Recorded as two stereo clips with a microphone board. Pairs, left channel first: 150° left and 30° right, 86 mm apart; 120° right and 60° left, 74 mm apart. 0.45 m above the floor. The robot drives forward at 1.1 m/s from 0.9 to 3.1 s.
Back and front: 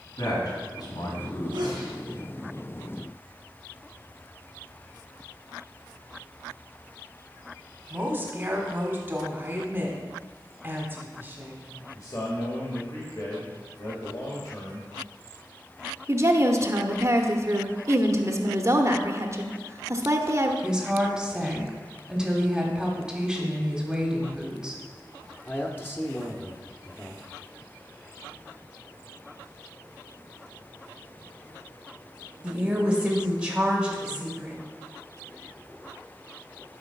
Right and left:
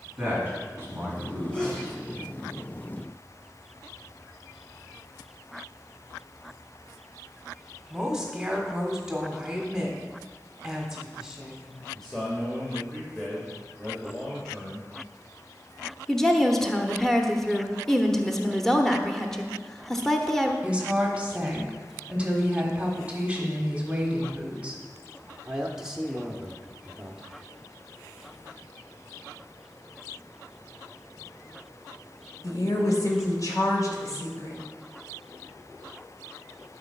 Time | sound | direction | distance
0.2 | a man speaking | 120° left | 3.5 m
1.5 | a sneeze | 45° right | 4 m
7.9 | a woman speaking | 15° right | 1.4 m
11.9 | a man speaking | 160° left | 1.5 m
16.1 | a woman speaking | 40° right | 0.8 m
20.6 | a woman speaking | 30° left | 1.3 m
25.4 | a man speaking | 125° left | 0.8 m
32.4 | a woman speaking | 105° right | 1.8 m